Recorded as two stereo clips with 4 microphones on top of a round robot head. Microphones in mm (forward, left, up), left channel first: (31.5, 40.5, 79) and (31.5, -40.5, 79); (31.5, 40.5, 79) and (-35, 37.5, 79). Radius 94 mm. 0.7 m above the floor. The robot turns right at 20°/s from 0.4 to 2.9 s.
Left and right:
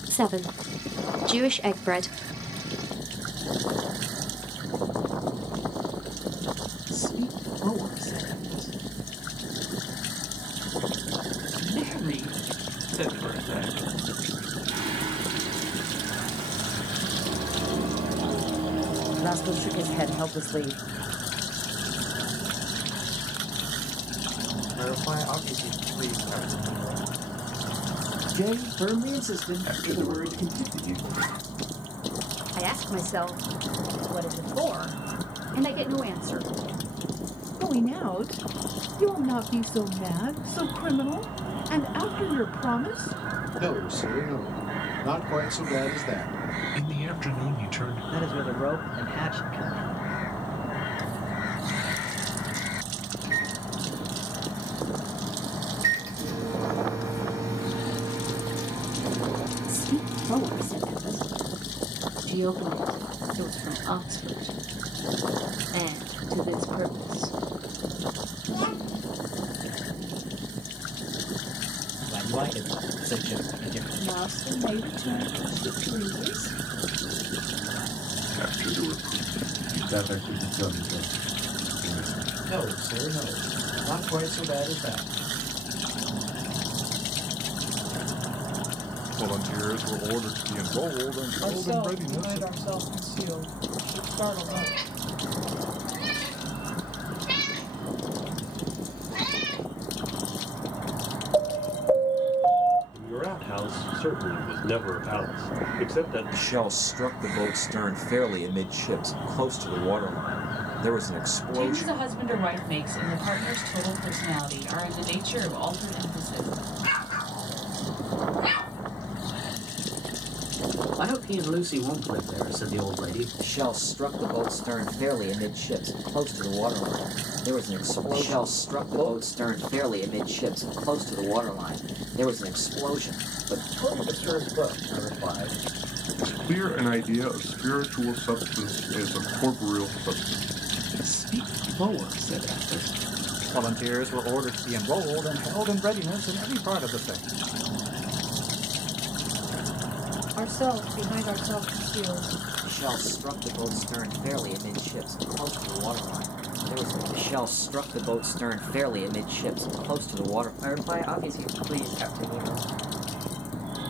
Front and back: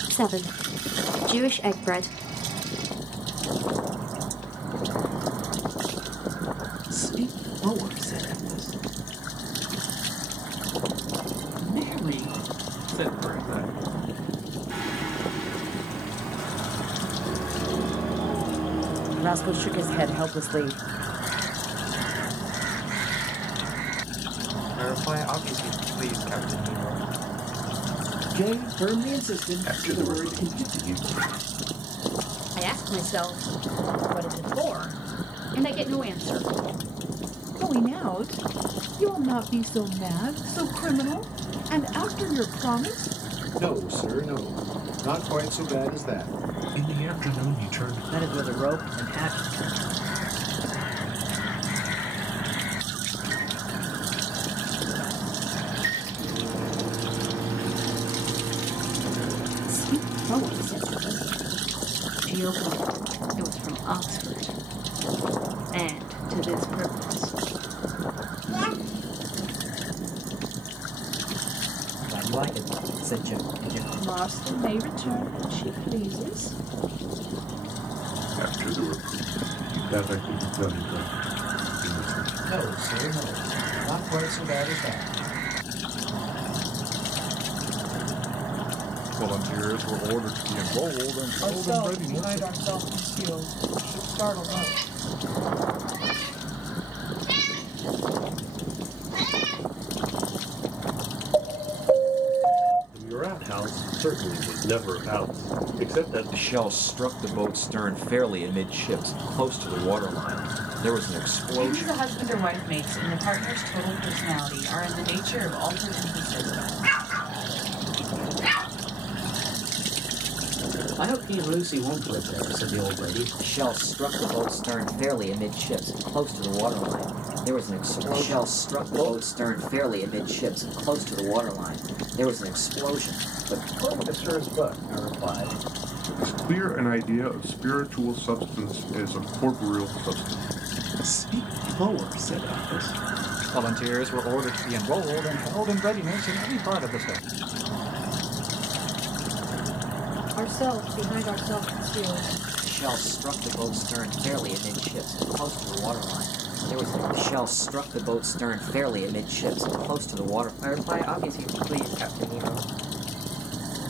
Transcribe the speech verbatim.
seven. Jewish egg bread. Speak forward, said Empress. Mary, said the bird. The rascal shook his head helplessly. Verify occupation, please, Captain. Jay firmly insisted after the word continued. I asked myself, what is it for? And I get no answer. Going out? You'll not be so mad, so criminal, and after your promise? No, sir, no. Not quite so bad as that. In the afternoon, he turned headed with a rope and hatchet. She opened it. It was from Oxford. And to this purpose. Glad you like it, said Jim. Master may return if she pleases. After the reproof, you got like you can tell me that. No, sir, no. Not quite so bad as that. Volunteers were ordered to be enrolled and held in readiness. We hide ourselves concealed. It startled us. Your outhouse certainly was never a house, except that the shell struck the boat's stern fairly amidships, close to the waterline. There was an explosion. Things a husband or wife makes and the partner's total personality are in the nature of altered emphasis. I hope he and Lucy won't live there, said the old lady. The shell struck the boat's stern fairly amidships, close to the waterline. There was an explosion. The shell struck the boat's stern fairly amidships, close to the waterline. There was an explosion. But what would stir his book? I replied. As clear an idea of spiritual substance as a corporeal substance. Speak forward, said Athos. Volunteers were ordered to be enrolled and held in readiness in every part of the thing. Ourselves, behind ourselves concealed. The shell struck the boat's stern fairly amidships, close to the waterline. There was the shell struck the boat's stern fairly amidships, close to the water. I reply, obviously, please, Captain Nemo.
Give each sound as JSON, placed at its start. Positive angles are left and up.
{"t": 0.1, "sound": "a woman speaking", "azimuth_deg": -40, "distance_m": 0.6}
{"t": 6.9, "sound": "a woman speaking", "azimuth_deg": 90, "distance_m": 1.4}
{"t": 11.6, "sound": "a woman speaking", "azimuth_deg": -165, "distance_m": 1.6}
{"t": 14.7, "sound": "singing", "azimuth_deg": -85, "distance_m": 0.6}
{"t": 19.2, "sound": "a woman speaking", "azimuth_deg": 140, "distance_m": 0.6}
{"t": 24.8, "sound": "a man speaking", "azimuth_deg": 85, "distance_m": 1.3}
{"t": 28.3, "sound": "a man speaking", "azimuth_deg": -60, "distance_m": 1.3}
{"t": 29.6, "sound": "a man speaking", "azimuth_deg": -105, "distance_m": 1.7}
{"t": 31.0, "sound": "a zipper", "azimuth_deg": -105, "distance_m": 1.2}
{"t": 32.6, "sound": "a woman speaking", "azimuth_deg": -70, "distance_m": 0.6}
{"t": 37.6, "sound": "a woman speaking", "azimuth_deg": 45, "distance_m": 0.8}
{"t": 43.6, "sound": "a man speaking", "azimuth_deg": -155, "distance_m": 1.2}
{"t": 46.8, "sound": "a man speaking", "azimuth_deg": -175, "distance_m": 1.2}
{"t": 48.1, "sound": "a man speaking", "azimuth_deg": 160, "distance_m": 0.7}
{"t": 53.2, "sound": "a microwave", "azimuth_deg": -140, "distance_m": 0.8}
{"t": 59.7, "sound": "a woman speaking", "azimuth_deg": 40, "distance_m": 1.4}
{"t": 62.3, "sound": "a woman speaking", "azimuth_deg": -100, "distance_m": 0.9}
{"t": 68.5, "sound": "a child speaking", "azimuth_deg": 100, "distance_m": 0.8}
{"t": 72.0, "sound": "a man speaking", "azimuth_deg": 165, "distance_m": 1.3}
{"t": 74.0, "sound": "a woman speaking", "azimuth_deg": 75, "distance_m": 1.4}
{"t": 78.4, "sound": "a man speaking", "azimuth_deg": -150, "distance_m": 1.7}
{"t": 79.9, "sound": "a man speaking", "azimuth_deg": -120, "distance_m": 1.6}
{"t": 82.5, "sound": "a man speaking", "azimuth_deg": -155, "distance_m": 1.9}
{"t": 89.2, "sound": "a man speaking", "azimuth_deg": -155, "distance_m": 0.5}
{"t": 91.4, "sound": "a woman speaking", "azimuth_deg": -120, "distance_m": 2.0}
{"t": 94.5, "sound": "a cat meowing", "azimuth_deg": -165, "distance_m": 1.6}
{"t": 101.3, "sound": "an alarm", "azimuth_deg": -110, "distance_m": 2.0}
{"t": 102.9, "sound": "a man speaking", "azimuth_deg": 170, "distance_m": 1.2}
{"t": 106.3, "sound": "a man speaking", "azimuth_deg": -125, "distance_m": 0.7}
{"t": 111.5, "sound": "a woman speaking", "azimuth_deg": -110, "distance_m": 2.0}
{"t": 116.8, "sound": "an explosion", "azimuth_deg": 80, "distance_m": 0.9}
{"t": 121.0, "sound": "a man speaking", "azimuth_deg": -140, "distance_m": 1.8}
{"t": 123.4, "sound": "a man speaking", "azimuth_deg": -125, "distance_m": 0.9}
{"t": 128.1, "sound": "a man speaking", "azimuth_deg": -135, "distance_m": 1.4}
{"t": 133.7, "sound": "a man speaking", "azimuth_deg": -115, "distance_m": 2.0}
{"t": 136.2, "sound": "a man speaking", "azimuth_deg": 30, "distance_m": 1.0}
{"t": 141.0, "sound": "a woman speaking", "azimuth_deg": -160, "distance_m": 0.9}
{"t": 143.5, "sound": "a man speaking", "azimuth_deg": -115, "distance_m": 0.7}
{"t": 150.4, "sound": "a woman speaking", "azimuth_deg": -45, "distance_m": 1.3}
{"t": 152.6, "sound": "a man speaking", "azimuth_deg": -105, "distance_m": 1.3}
{"t": 157.1, "sound": "a man speaking", "azimuth_deg": -150, "distance_m": 0.7}
{"t": 160.6, "sound": "a man speaking", "azimuth_deg": -125, "distance_m": 1.2}